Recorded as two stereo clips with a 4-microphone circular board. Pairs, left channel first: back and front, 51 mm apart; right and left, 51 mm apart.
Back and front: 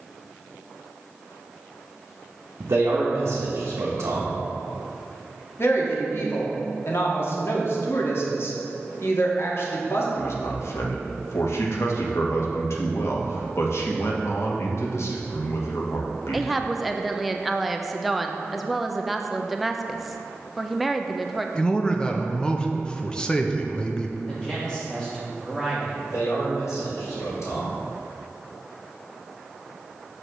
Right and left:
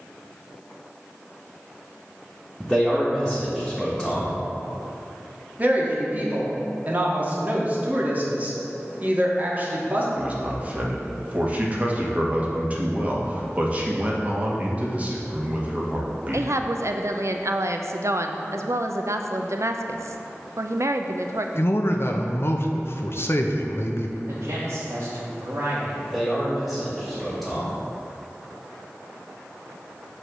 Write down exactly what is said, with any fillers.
They are a message, spoke Tom. Very key people, and Aha's note stewardesses either actually bust. It was not said, for she trusted her husband too well, but she went on into the sick room with her heart beating. Ahab was evidently an ally of Sidon, as well as a vassal of Damascus, for he married the notorious. In order that a motive for saving may be. The Janus test variety. They are a message, spoke Tom.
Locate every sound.
2.6 s a man speaking: 5° right, 1.3 m
5.6 s a woman speaking: 145° left, 1.5 m
10.2 s a man speaking: 150° left, 1.2 m
16.3 s a woman speaking: 85° left, 0.5 m
21.6 s a man speaking: 110° right, 0.7 m
24.3 s a man speaking: 100° left, 1.4 m
26.0 s a man speaking: 175° right, 2.5 m